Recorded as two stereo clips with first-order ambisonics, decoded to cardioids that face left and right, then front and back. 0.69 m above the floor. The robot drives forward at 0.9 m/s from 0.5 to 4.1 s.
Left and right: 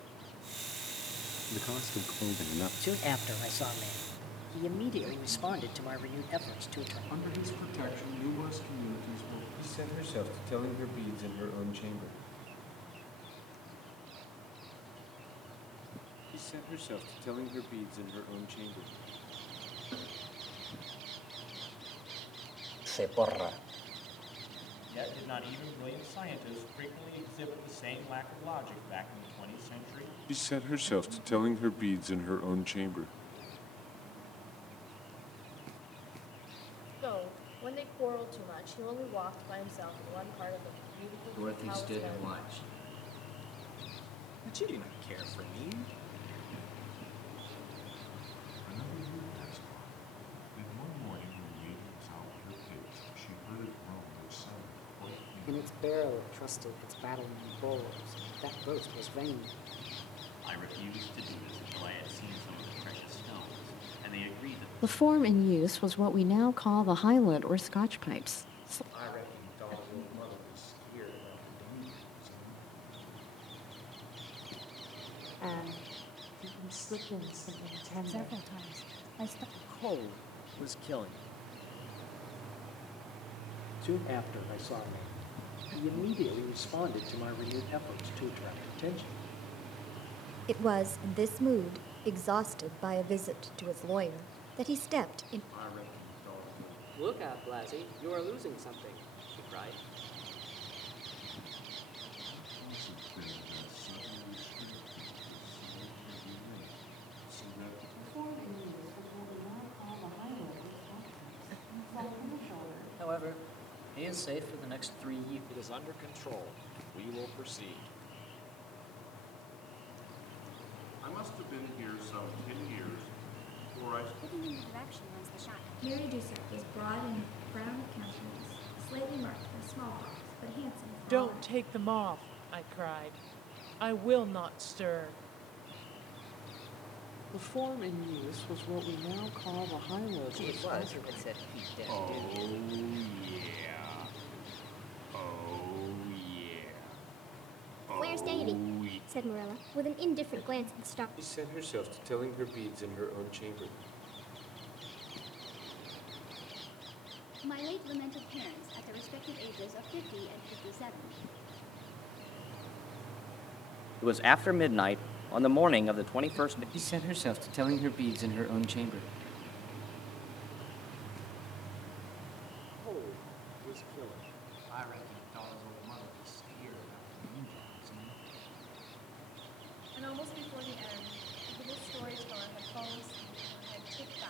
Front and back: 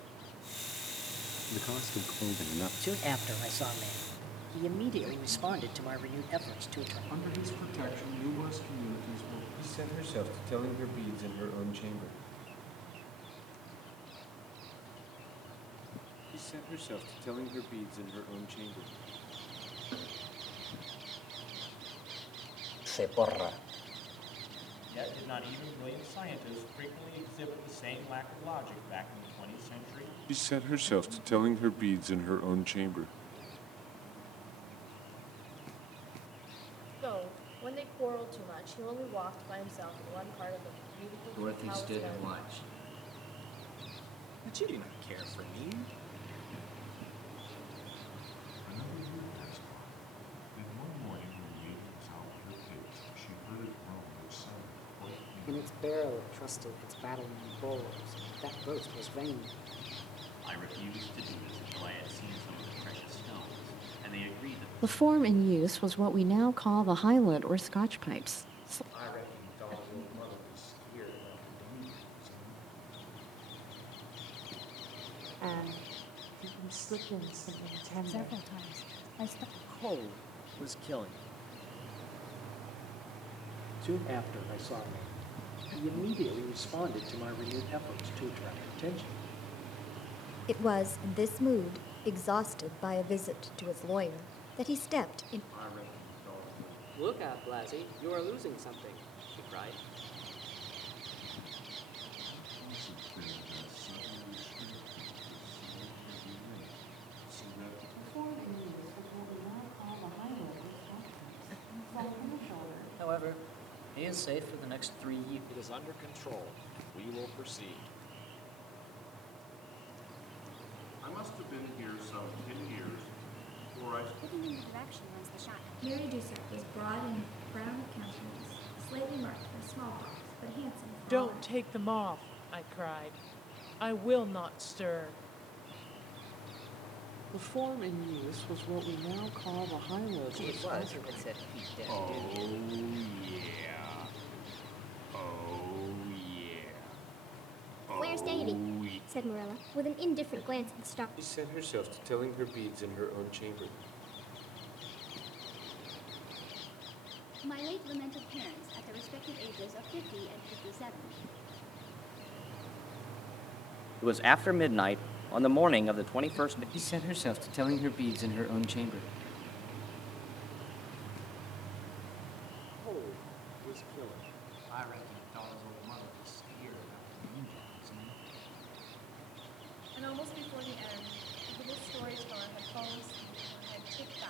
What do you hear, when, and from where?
1.5 s a man speaking: 30° left, 1.4 m; by 2.7 s 90° left, 0.9 m
2.8 s a man speaking: 70° left, 0.9 m; by 7.0 s 140° left, 1.3 m
7.1 s a man speaking: 120° left, 6 m
9.6 s a man speaking: 130° left, 3.5 m
16.3 s a man speaking: 85° left, 1.2 m
19.9 s a snare drum: 165° left, 6.5 m
22.9 s a man speaking: 5° left, 0.8 m
24.9 s a man speaking: 55° left, 4.5 m
30.3 s a man speaking: 160° left, 0.7 m
37.0 s a woman speaking: 115° left, 3.5 m
41.4 s a man speaking: 145° left, 7 m
44.5 s a man speaking: 145° left, 1.3 m
48.6 s a man speaking: 55° left, 7 m
55.5 s a man speaking: 75° left, 1.8 m
60.4 s a man speaking: 105° left, 5.5 m
64.8 s a woman speaking: 120° left, 0.5 m
68.9 s a man speaking: 65° left, 10 m
75.4 s a woman speaking: 160° left, 2 m
78.1 s a woman speaking: 5° right, 0.9 m
79.5 s a woman speaking: 85° left, 0.5 m
83.8 s a man speaking: 105° left, 1.7 m
90.5 s a woman speaking: 50° right, 0.6 m
95.5 s a man speaking: 100° left, 6.5 m
97.0 s a woman speaking: 155° right, 2.0 m
102.3 s a man speaking: 125° left, 6 m
108.0 s a woman speaking: 165° right, 5 m
113.0 s a man speaking: straight behind, 3 m
115.5 s a man speaking: 60° left, 1.1 m
121.0 s a man speaking: 90° left, 7.5 m
124.2 s a woman speaking: 170° left, 1.8 m
125.8 s a woman speaking: 130° left, 7.5 m
131.1 s a woman speaking: 80° right, 0.6 m
137.3 s a woman speaking: 140° left, 1.7 m
140.3 s a woman speaking: 100° left, 2.0 m
141.9 s a man speaking: 120° right, 1.4 m
148.0 s a woman speaking: 105° right, 0.6 m
151.2 s a man speaking: 170° right, 2.5 m
157.4 s a woman speaking: 90° left, 1.9 m
164.0 s a man speaking: 75° left, 0.5 m
166.7 s a man speaking: 60° right, 0.9 m
172.6 s a woman speaking: 160° right, 1.7 m
174.7 s a man speaking: 150° right, 6 m
179.9 s a woman speaking: 175° left, 5 m